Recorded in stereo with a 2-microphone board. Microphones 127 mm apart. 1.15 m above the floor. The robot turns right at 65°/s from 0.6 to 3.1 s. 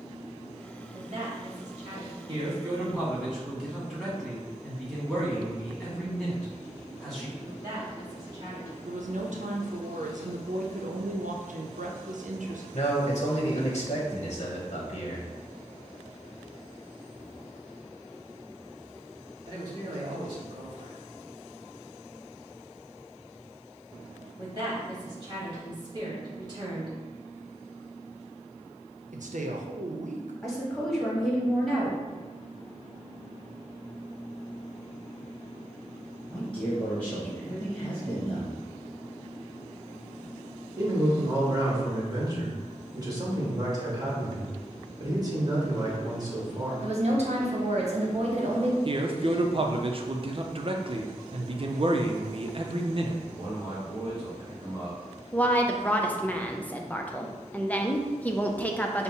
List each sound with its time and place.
0.9 s a woman speaking: 140° right, 1.4 m; by 2.2 s 55° right, 1.4 m
2.3 s a man speaking: 55° right, 1.9 m; by 7.3 s straight ahead, 1.9 m
7.5 s a woman speaking: 30° right (ahead or behind), 1.9 m
8.8 s a woman speaking: 85° right, 0.6 m
12.7 s a man speaking: 60° left (ahead or behind), 0.8 m
19.4 s a man speaking: 40° right (ahead or behind), 1.9 m
24.4 s a woman speaking: 35° right (ahead or behind), 2 m
29.1 s a man speaking: 80° right, 0.6 m
30.4 s a woman speaking: centre (ahead or behind), 1.7 m
36.3 s a man speaking: 10° left (ahead or behind), 1.3 m
40.8 s a man speaking: 30° right (ahead or behind), 1.7 m
46.8 s a woman speaking: 55° right (ahead or behind), 1.0 m
48.9 s a man speaking: 45° right (ahead or behind), 0.5 m
53.3 s a man speaking: 45° right (ahead or behind), 1.9 m
55.3 s a woman speaking: 10° left (ahead or behind), 0.5 m